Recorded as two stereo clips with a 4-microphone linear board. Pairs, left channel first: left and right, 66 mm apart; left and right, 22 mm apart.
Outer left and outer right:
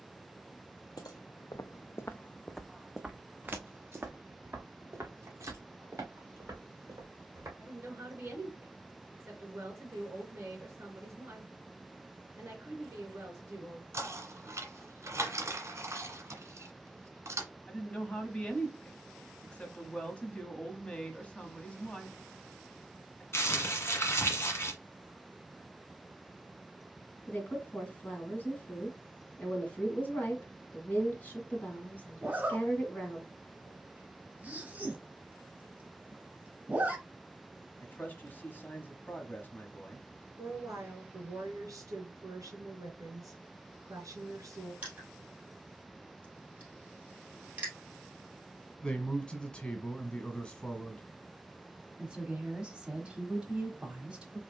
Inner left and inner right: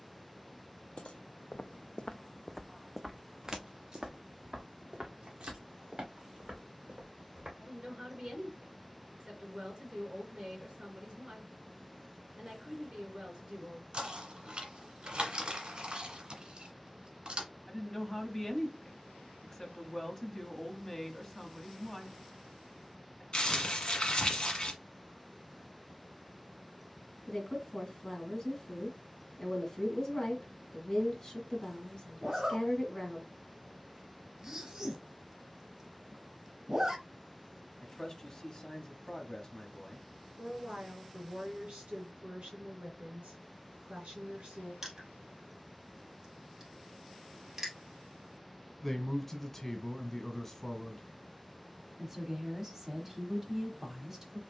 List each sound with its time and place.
1.0 s footsteps: 80° left, 0.8 m; by 7.5 s 45° right (ahead or behind), 3 m
7.6 s a woman speaking: 35° right (ahead or behind), 3.5 m
13.9 s knocking: 50° right (ahead or behind), 1.4 m
17.7 s a woman speaking: 15° left (ahead or behind), 1.0 m
23.3 s crumpling: 45° left (ahead or behind), 1.3 m
27.3 s a woman speaking: 25° left (ahead or behind), 1.9 m
32.2 s a zipper: 20° right (ahead or behind), 1.1 m
37.8 s a man speaking: 30° left (ahead or behind), 1.1 m
40.4 s a woman speaking: 55° right (ahead or behind), 3 m
44.8 s crushing: 20° right (ahead or behind), 2.0 m
48.8 s a man speaking: 15° left (ahead or behind), 1.3 m
52.0 s a woman speaking: 15° right (ahead or behind), 1.2 m